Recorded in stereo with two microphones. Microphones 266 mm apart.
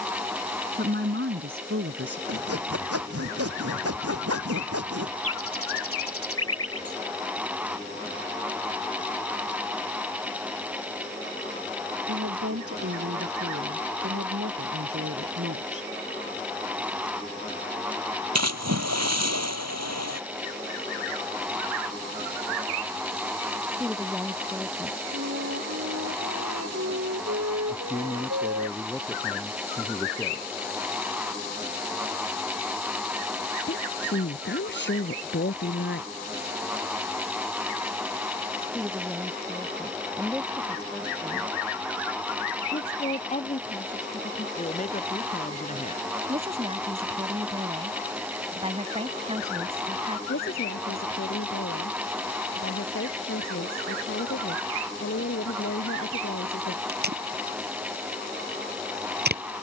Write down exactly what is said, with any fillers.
But my mind is full of this. I had been to England before, but had never enjoyed it much. He was a young surgeon. A few minutes later, we looked at him, and he was dead. Please, I'm sure what Dorothy liked. He was a young surgeon, and this was his first time. He explored every passage he could complete. We'll make up three pounds and a half. Missus Matthews appeared in the doorway. By her frank countenance, we caught Missus Matthews appeared in the doorway. By her frank countenance, we turned to look. Anyone would have known her at a glance as the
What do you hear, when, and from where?
0.8 s a woman speaking: 40° right (ahead or behind); by 2.2 s 65° right (ahead or behind)
2.3 s sawing: 60° right (ahead or behind)
5.2 s a bird: 55° left (ahead or behind)
12.1 s a woman speaking: 60° right (ahead or behind)
18.4 s a splash: 75° right (ahead or behind)
23.8 s a woman speaking: centre (ahead or behind)
25.1 s a flute: 65° right (ahead or behind)
27.7 s a man speaking: centre (ahead or behind)
33.7 s a woman speaking: 45° left (ahead or behind)
38.7 s a woman speaking: 5° right (ahead or behind)
42.7 s a woman speaking: 25° left (ahead or behind)
44.6 s a man speaking: 25° left (ahead or behind)
46.3 s a woman speaking: 20° right (ahead or behind)
50.3 s a woman speaking: 50° left (ahead or behind)
56.9 s tape being pulled: 40° right (ahead or behind)